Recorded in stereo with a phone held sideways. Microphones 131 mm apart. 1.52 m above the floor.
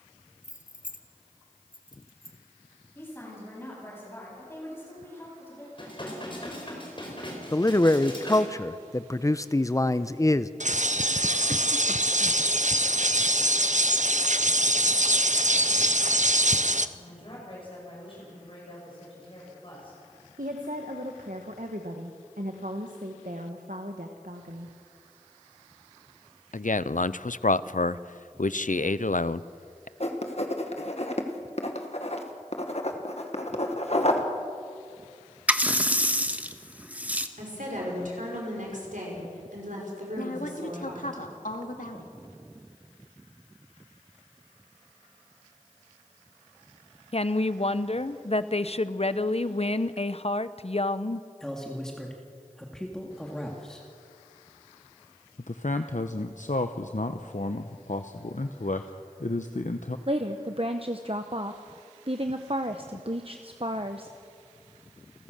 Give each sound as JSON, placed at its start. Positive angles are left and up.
{"t": 0.4, "sound": "keys jangling", "side_deg": 65, "distance_m": 1.5}
{"t": 3.0, "sound": "a woman speaking", "side_deg": 15, "distance_m": 9.5}
{"t": 5.8, "sound": "dishes clattering", "side_deg": 40, "distance_m": 4.5}
{"t": 7.5, "sound": "a man speaking", "side_deg": 25, "distance_m": 0.5}
{"t": 10.6, "sound": "a bird", "side_deg": -65, "distance_m": 0.7}
{"t": 17.0, "sound": "a woman speaking", "side_deg": 40, "distance_m": 6.5}
{"t": 20.4, "sound": "a woman speaking", "side_deg": -80, "distance_m": 1.4}
{"t": 26.5, "sound": "a man speaking", "side_deg": 70, "distance_m": 0.5}
{"t": 30.0, "sound": "writing", "side_deg": 50, "distance_m": 1.7}
{"t": 35.5, "sound": "a running tap", "side_deg": -10, "distance_m": 1.0}
{"t": 37.4, "sound": "a woman speaking", "side_deg": -70, "distance_m": 6.0}
{"t": 40.2, "sound": "a woman speaking", "side_deg": 75, "distance_m": 2.0}
{"t": 47.1, "sound": "a woman speaking", "side_deg": 50, "distance_m": 0.7}
{"t": 51.4, "sound": "a man speaking", "side_deg": 5, "distance_m": 2.0}
{"t": 55.4, "sound": "a man speaking", "side_deg": 65, "distance_m": 0.8}
{"t": 60.1, "sound": "a woman speaking", "side_deg": -45, "distance_m": 0.8}